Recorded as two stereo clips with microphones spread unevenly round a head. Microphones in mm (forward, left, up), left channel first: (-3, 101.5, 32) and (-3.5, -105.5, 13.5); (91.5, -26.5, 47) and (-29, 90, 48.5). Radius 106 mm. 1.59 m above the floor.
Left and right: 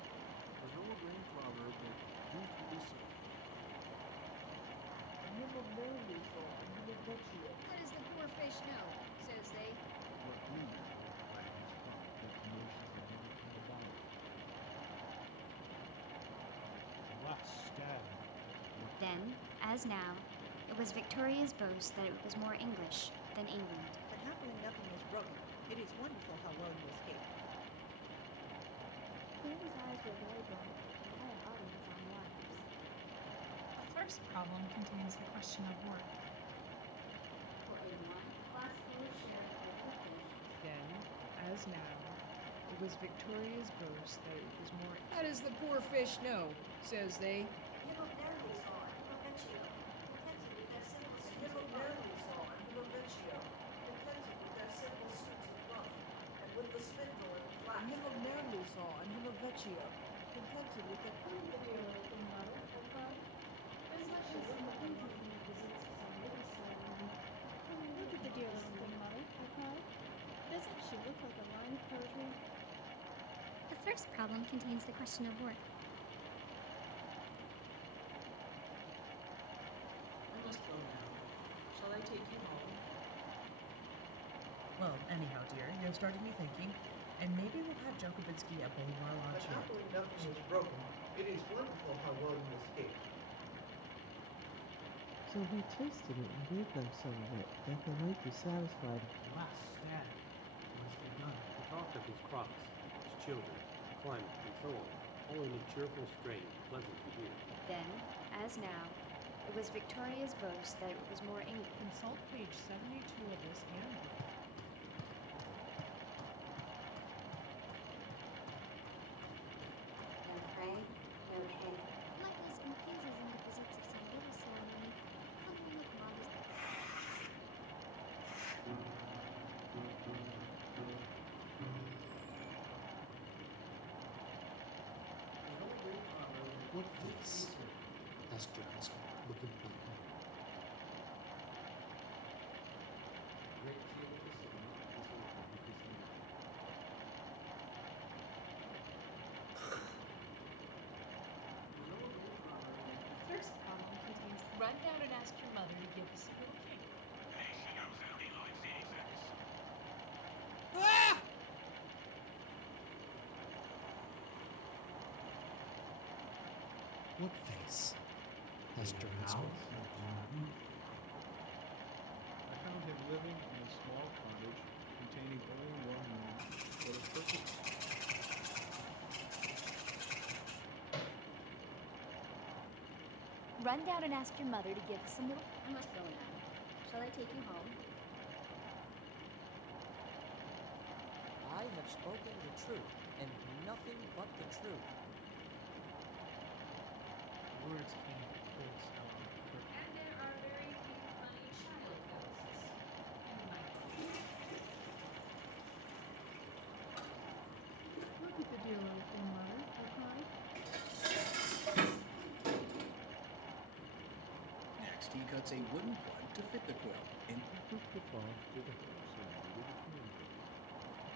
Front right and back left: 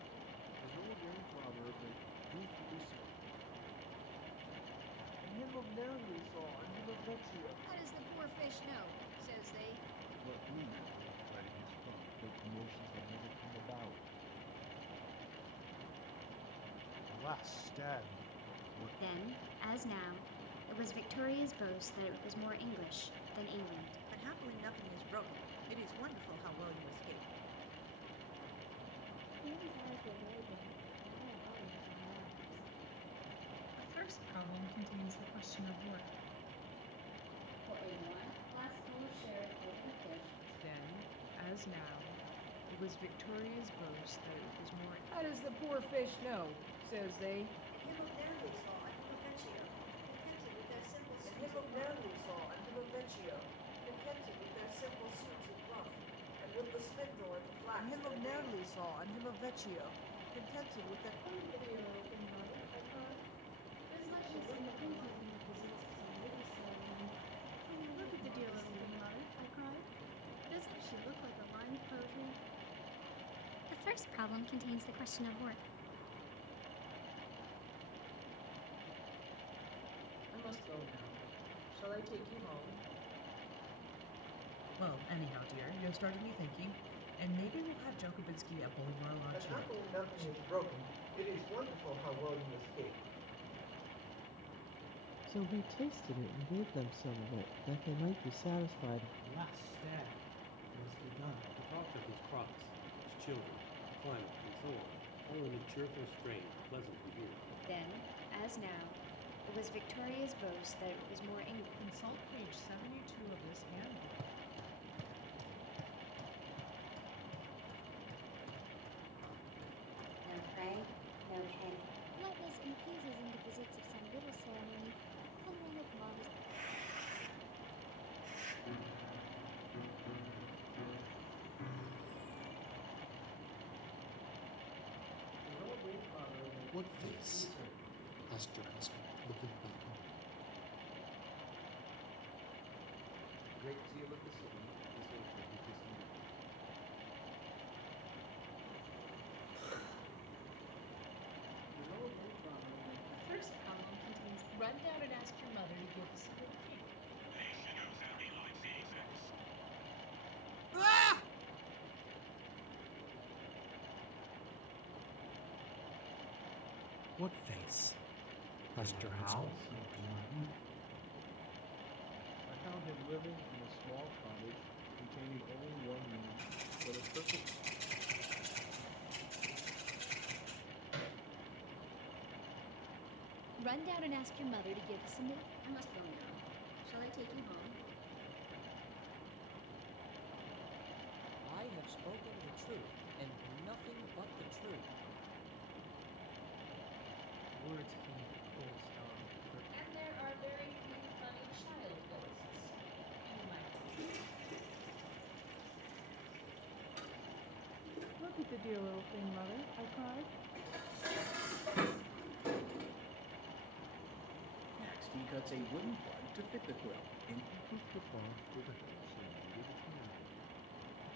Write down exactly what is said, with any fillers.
mas eu loguei no seu nome with a boot edition. You look nervous on, you look wretched. How does the poor fish know, says they? What we know, letting his father take promotion that never came about. Alas, Dad. What? Then, as now, it was Victoria's boast that it was more English than England. But happily nothing is broken. It is wonderful how well you escaped. These eyes were very bright, and I have others on wires. The first problem contains the question of work. For a one-glassful of sherry over the fish. Then, as now, it was Victoria's boast that it was more... How does the poor fish know, says they? If you look narrowly, saw, and look vecchio, contented with their simple suits of... If you look narrowly, saw, and look vecchio, contented with their simple suits of fluff, and with the spindle and the flax... If you look narrowly, saw, and look vecchio, contented with their... Come with your open water, I cried. There's much as completing the visits of some little soul. Look at the dear little thing, Mother, I cried. Doesn't she look like a line of poetry? The first problem contains the question of work. I must go now. Shall I take you home? Well, anyhow, dear, you have started me thinking, and maybe we'll have Jokovinsky at Bolivar Lodge yet. But happily nothing is broken. It is wonderful how well you escaped. So we tasted it and gave them some of it, that they might be satisfied. Alas, Dad, what must be done? He talked of his crops, his children, the climate, and so on, all in a cheerful strain, pleasant to hear. Then, as now, it was Victoria's boast that it was more English. Consult page seventy-two of this handbook. No pray, no pay. Politeness infuses into visits of some little ceremony, coming with modest... What face? Asked Jokovinsky, looking thoughtful. A great deal of the city is over with this evening. The first problem contains run down and ask your mother to give us a little cake. Hey, she knows how he likes the execs. Ah! What face? Asked Jokovinsky. I found him living in a small cottage containing only one room, but a perfect... Run down and ask your mother to give us some milk. I must go now. Shall I take you home? I have spoken the truth, and nothing but the truth. Words came to Chris out of the curtain. And there are very few funny child ghosts, you might believe. Look at the dear little thing, Mother, I cried. Next, he cuts a wooden plug to fit the quill. And he hooks it off with a hacksaw with a clamp.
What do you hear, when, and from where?
0.6 s a man speaking: 65° right, 1.0 m; by 3.0 s 165° right, 1.3 m
5.2 s a woman speaking: 30° left, 1.5 m
7.7 s a woman speaking: 135° left, 1.1 m
10.2 s a man speaking: 115° left, 1.0 m
12.2 s a man speaking: 50° left, 0.7 m
17.1 s a man speaking: 25° left, 0.7 m
19.0 s a woman speaking: 75° right, 0.9 m
24.1 s a woman speaking: 150° left, 1.0 m
29.4 s a woman speaking: 165° right, 0.9 m
33.8 s a woman speaking: 90° right, 1.4 m
37.7 s a woman speaking: 80° left, 4 m
40.6 s a woman speaking: 35° right, 0.5 m
45.1 s a woman speaking: 140° right, 0.9 m
47.7 s a woman speaking: 95° left, 7 m
51.2 s a woman speaking: 55° left, 7 m
57.7 s a woman speaking: 25° left, 1.1 m
61.2 s a woman speaking: 155° right, 9 m
64.0 s a woman speaking: 135° left, 4 m
68.0 s a woman speaking: 150° left, 1.4 m
73.7 s a woman speaking: 40° right, 0.5 m
80.3 s a woman speaking: 140° right, 4 m
84.8 s a woman speaking: 50° right, 1.1 m
89.3 s a woman speaking: 145° right, 6.5 m
95.3 s a woman speaking: 15° left, 0.5 m
99.2 s a man speaking: 90° left, 1.9 m
101.6 s a man speaking: straight ahead, 1.2 m
107.7 s a woman speaking: straight ahead, 1.2 m
111.8 s a woman speaking: 35° right, 1.3 m
114.2 s footsteps: 85° left, 3 m; by 120.9 s 115° left, 5.5 m
120.2 s a woman speaking: 85° left, 5.5 m
122.2 s a woman speaking: 80° left, 0.6 m
126.4 s tearing paper: 90° left, 2.5 m
128.7 s a piano: 25° right, 0.8 m
135.4 s a man speaking: 140° right, 4.5 m
136.7 s a man speaking: 20° left, 1.8 m
143.6 s a man speaking: 50° left, 1.7 m
149.6 s a cough: 165° right, 8.5 m
151.7 s a man speaking: 80° left, 3.5 m
153.1 s a woman speaking: 145° left, 5 m
154.5 s a woman speaking: 90° right, 1.3 m
157.3 s whispering: 90° left, 1.5 m
160.7 s a scream: 145° left, 1.4 m
167.2 s a man speaking: 35° left, 0.5 m
168.8 s a man speaking: 35° left, 7 m
172.5 s a man speaking: 130° right, 1.3 m
176.4 s scissors: 85° left, 7.5 m
180.9 s hammering: 160° left, 5 m
183.6 s a woman speaking: 170° right, 0.6 m
185.6 s a woman speaking: 175° left, 3.5 m
191.4 s a man speaking: 160° right, 0.9 m
197.5 s a man speaking: 145° right, 1.0 m
199.7 s a woman speaking: 75° left, 9 m
203.7 s a toilet flushing: 90° left, 4.5 m
208.2 s a woman speaking: 60° left, 1.0 m
210.6 s dishes clattering: 145° right, 2.5 m
214.8 s a man speaking: 140° right, 1.8 m
217.5 s a man speaking: 25° right, 0.5 m